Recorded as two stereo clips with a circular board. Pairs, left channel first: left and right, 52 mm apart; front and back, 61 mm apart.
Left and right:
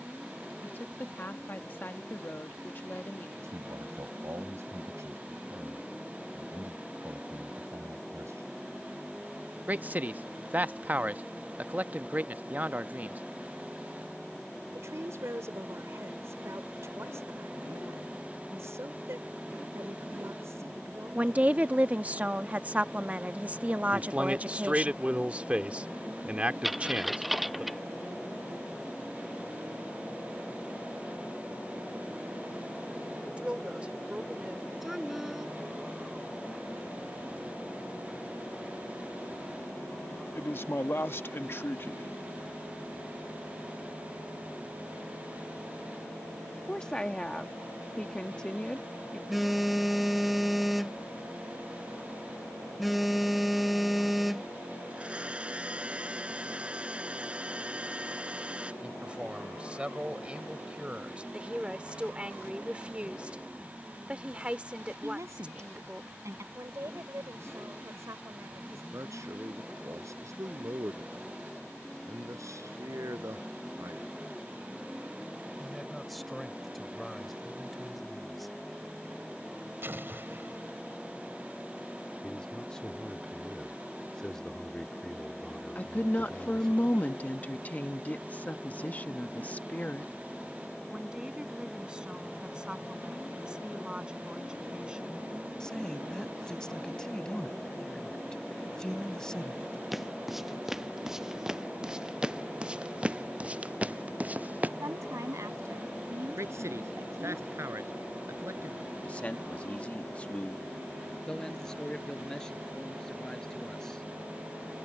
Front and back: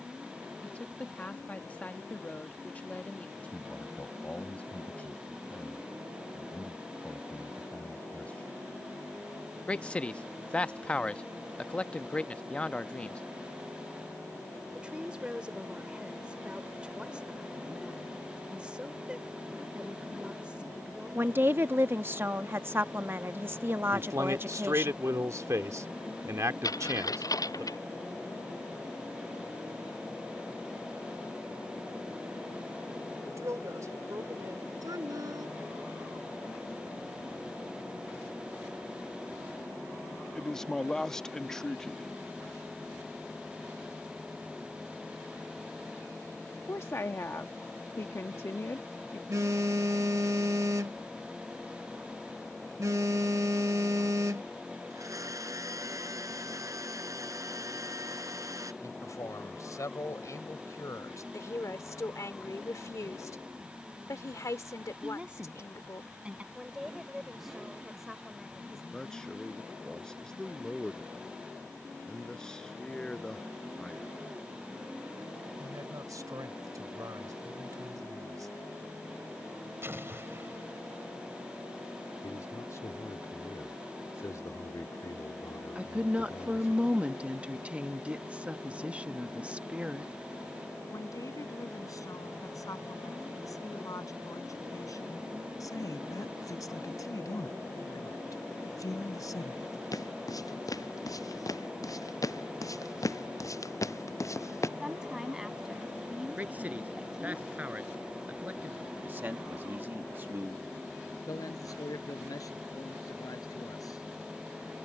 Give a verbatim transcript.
He took the path by the side of the road which led He immediately brought forth before all him. his convictions confirmed and reinforced him with the following verse. Great cities, vast powers, a collective greatness beyond our dreams. The trees rose above our heads about twice the height of man, and so thick that we could not see beyond. When David Livingstone had supplemented his He theological flung it straight education, at Whittle's face, an act of chance. The drill goes had broken in. It is my last entreaty. Of course I have, he continued. He performed several able cures. The hero, still angry, refused, but he hastened at once to Ingeborg. When David Livingstone had supplemented his Virtually the cross is the lower degree, and the sphere the higher. He had not strength to rise even to his knees. It is not so hard to live, says the hungry Creole daughter. I could not for a moment entertain Dick's supposition of a spirit. When David Livingstone had supplemented his theological education, Say, that looks like a tea, don't it? Feeling the center. sometime after, Great cities, vast powers, a collective. Descent was easy and smooth. They'll end the story of Gilgamesh and all he survives to us.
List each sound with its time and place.
0.6 s a woman speaking: 55° left
3.4 s a man speaking: 65° right
9.7 s a man speaking: 60° right
14.7 s a woman speaking: 110° right
21.1 s a woman speaking: 145° right
23.9 s a man speaking: 155° right
26.6 s a dropped coin: 5° right
33.2 s a woman speaking: 155° right
34.8 s a woman speaking: straight behind
40.4 s a man speaking: 75° left
46.7 s a woman speaking: 20° left
49.3 s a phone buzzing: straight behind
54.9 s a blender: 160° right
58.8 s a man speaking: 25° right
61.3 s a woman speaking: 25° right
65.0 s a woman speaking: 110° right
66.5 s a woman speaking: 95° right
68.9 s a man speaking: 80° right
75.6 s a man speaking: 175° left
79.8 s an explosion: 135° right
82.2 s a man speaking: 15° left
85.8 s a woman speaking: 125° left
90.9 s a woman speaking: 20° right
95.6 s a man speaking: 10° left
99.9 s footsteps: 5° right; by 104.7 s 35° right
104.8 s a woman speaking: 100° right
106.4 s a man speaking: 115° right
108.9 s a man speaking: 140° left
111.3 s a man speaking: 10° left